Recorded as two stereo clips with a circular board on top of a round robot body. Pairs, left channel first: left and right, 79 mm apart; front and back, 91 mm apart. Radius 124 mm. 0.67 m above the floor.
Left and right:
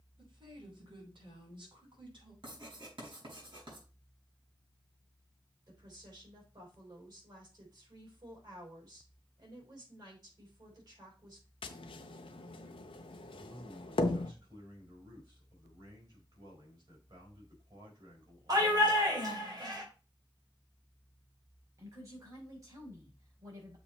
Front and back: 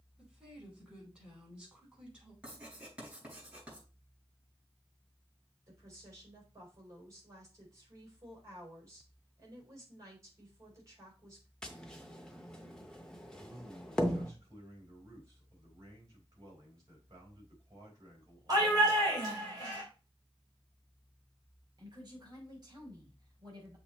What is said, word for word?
The fate of the good town is quickly told. The procession of buffaloes lasted three full hours, and it was night before the track was just clearing the roofs of the range of dwellings that bounded the quadrangle. Are you ready? And could you kindly tell me what everybody...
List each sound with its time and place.
0.2 s a woman speaking: 105° right, 4.5 m
2.4 s writing: 105° right, 5 m
5.7 s a woman speaking: 125° right, 4 m
11.6 s tapping: 85° left, 0.6 m
13.3 s a man speaking: 125° right, 4.5 m
18.5 s a shout: 130° right, 3 m
21.8 s a woman speaking: 135° right, 5 m